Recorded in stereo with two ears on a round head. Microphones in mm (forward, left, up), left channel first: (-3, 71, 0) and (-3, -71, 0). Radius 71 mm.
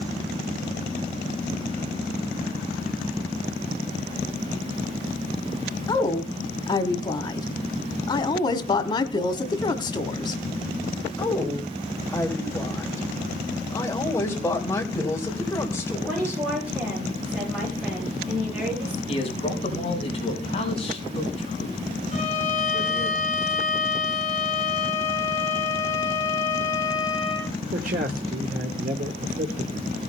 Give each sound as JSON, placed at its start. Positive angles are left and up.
{"t": 5.9, "sound": "a woman speaking", "side_deg": 30, "distance_m": 1.2}
{"t": 11.2, "sound": "a woman speaking", "side_deg": 15, "distance_m": 2.5}
{"t": 16.1, "sound": "a woman speaking", "side_deg": -10, "distance_m": 8.5}
{"t": 19.1, "sound": "a man speaking", "side_deg": 35, "distance_m": 4.5}
{"t": 22.1, "sound": "a violin", "side_deg": 45, "distance_m": 6.5}
{"t": 27.7, "sound": "a man speaking", "side_deg": -55, "distance_m": 1.3}